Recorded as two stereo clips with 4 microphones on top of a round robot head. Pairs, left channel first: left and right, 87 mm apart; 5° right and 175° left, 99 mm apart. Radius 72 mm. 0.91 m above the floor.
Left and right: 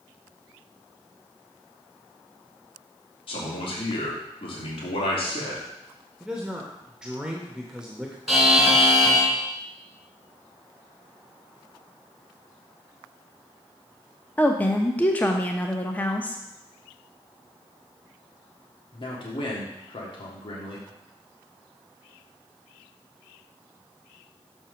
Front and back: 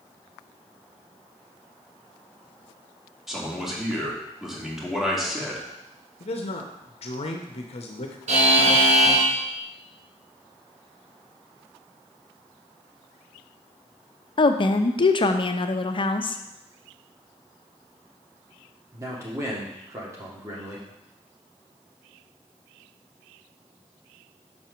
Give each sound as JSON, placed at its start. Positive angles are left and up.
{"t": 3.3, "sound": "a man speaking", "azimuth_deg": 85, "distance_m": 2.5}
{"t": 6.2, "sound": "a man speaking", "azimuth_deg": -10, "distance_m": 0.9}
{"t": 8.3, "sound": "a buzzer", "azimuth_deg": 180, "distance_m": 3.0}
{"t": 14.4, "sound": "a woman speaking", "azimuth_deg": 20, "distance_m": 0.7}
{"t": 18.9, "sound": "a man speaking", "azimuth_deg": 115, "distance_m": 1.7}